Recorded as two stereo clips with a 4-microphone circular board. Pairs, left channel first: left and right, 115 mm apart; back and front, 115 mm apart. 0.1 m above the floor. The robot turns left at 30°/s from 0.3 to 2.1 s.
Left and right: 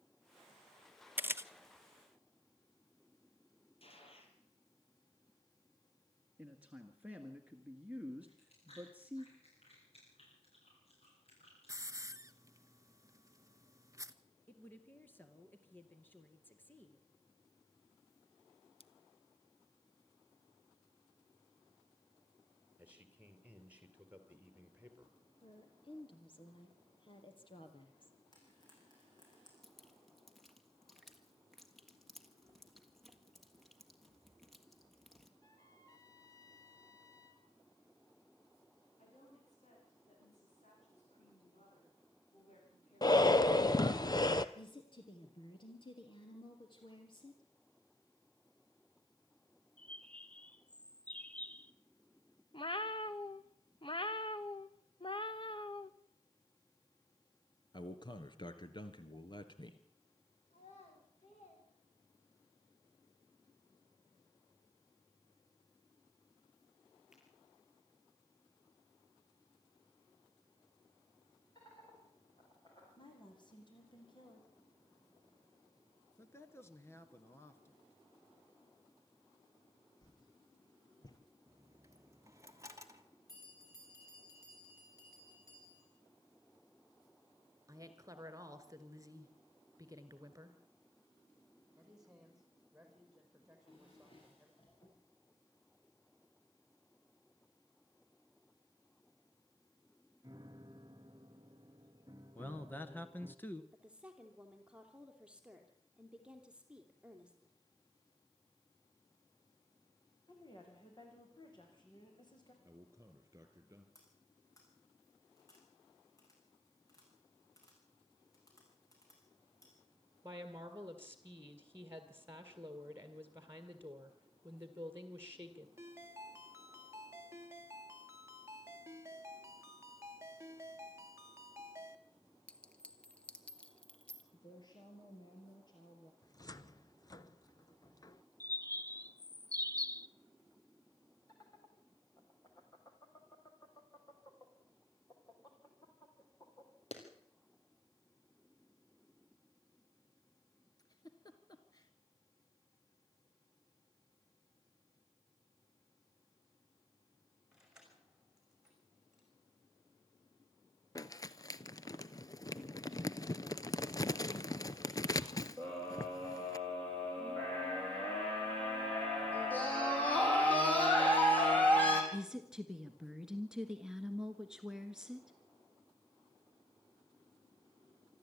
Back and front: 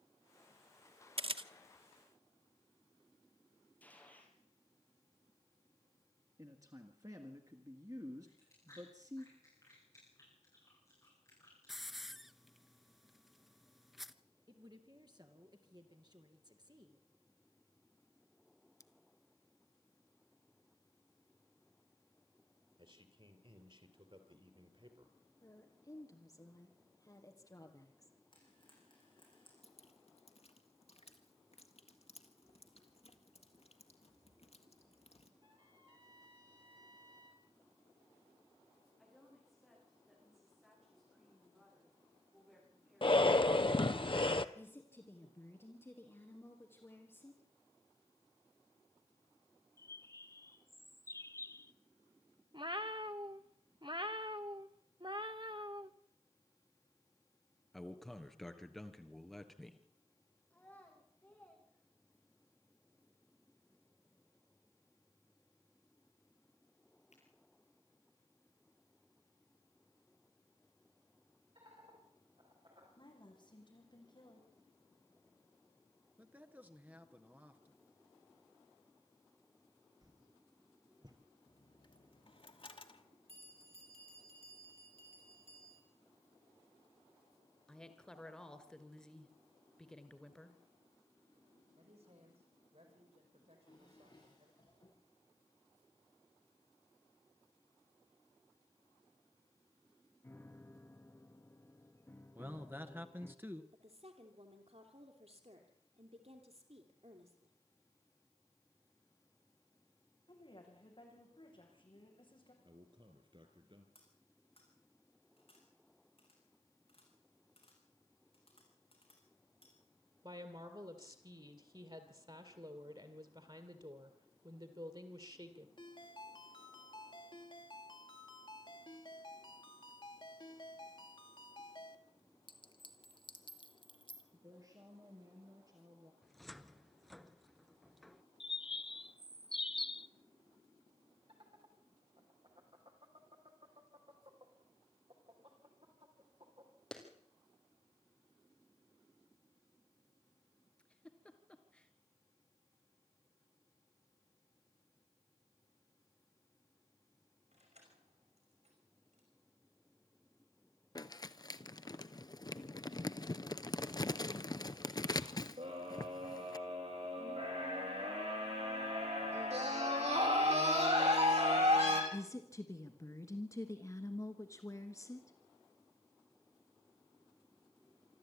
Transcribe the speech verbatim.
In a time of famine, it could be used, but see, it would appear so if he had been sure he'd succeed. As she came in, she took up the evening paper. Her indoors life had its drawbacks. Is it to be a burden to the animal which wears it? Meow, meow, meow. I will come if Doctor Duncan will let me. My love seemed to have been killed. But that doesn't happen often. I ain't clever at all, Fiddle Lizzie, beginning to whimper. Eddie's hands, refuge and protection for someone. Well, that happens too. But the second woman caught hold of her skirt and began to speak earnestly. Henrietta had been to a bridge afternoon at Missus Duncan. I will come if Doctor Duncan. By a marvel of speed, he had the sash lowered and was behind the door when the building was shaken. There shall no man nor child walk. To be a burden to the animal which wears it?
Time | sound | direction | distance
1.2 | a camera shutter | 20° right | 0.6 m
3.8 | a gunshot | 105° left | 3.5 m
6.4 | a man speaking | 25° right | 1.5 m
8.2 | chewing | 115° left | 8.5 m
11.7 | a hiss | 85° right | 0.7 m
14.5 | a woman speaking | 25° left | 2.0 m
18.8 | scissors | 120° left | 0.7 m
22.8 | a man speaking | 20° right | 2.5 m
25.4 | a woman speaking | 125° left | 2.5 m
28.3 | frying | 140° left | 6.5 m
29.6 | dripping | straight behind | 1.6 m
35.4 | a trumpet | 40° left | 2.5 m
39.0 | a woman speaking | 90° left | 9.5 m
43.0 | breathing | 140° left | 0.7 m
44.5 | a woman speaking | 115° left | 2 m
49.8 | a bird | 155° left | 0.8 m
52.5 | a cat meowing | 45° left | 1.0 m
57.7 | a man speaking | 95° left | 1.4 m
60.5 | a child speaking | 105° left | 5.5 m
67.1 | a finger snap | 175° right | 8.5 m
71.5 | laughter | 40° left | 7 m
73.0 | a woman speaking | 135° left | 5 m
76.2 | a man speaking | 60° left | 1.2 m
80.0 | a whoosh | 45° left | 2 m
81.5 | a dropped coin | 150° right | 1.2 m
83.3 | a bell | 30° left | 4.5 m
87.7 | a woman speaking | 100° right | 1.7 m
91.8 | a man speaking | 5° right | 5 m
93.5 | a drawer | 130° left | 6.5 m
100.2 | a piano | 125° right | 0.9 m
102.3 | a man speaking | 45° left | 1.2 m
103.7 | a woman speaking | 10° right | 2.5 m
110.3 | a woman speaking | 140° left | 6 m
112.6 | a man speaking | 35° right | 2.5 m
114.0 | cutlery clinking | 150° left | 5.5 m
120.2 | a woman speaking | 30° right | 2 m
125.8 | a ringtone | 150° right | 1.2 m
132.5 | a clink | 165° left | 1.1 m
134.3 | a woman speaking | 50° left | 2 m
136.2 | a cupboard door | 95° left | 0.6 m
138.4 | a bird | 145° right | 0.6 m
141.3 | laughter | 35° left | 4 m
146.9 | a clap | 95° left | 3 m
150.8 | a giggle | 105° left | 1.5 m
157.5 | keys jangling | 5° right | 5.5 m
160.9 | crumpling | 140° left | 0.6 m
165.6 | a scream | 15° left | 5 m
172.1 | a woman speaking | 170° right | 1.2 m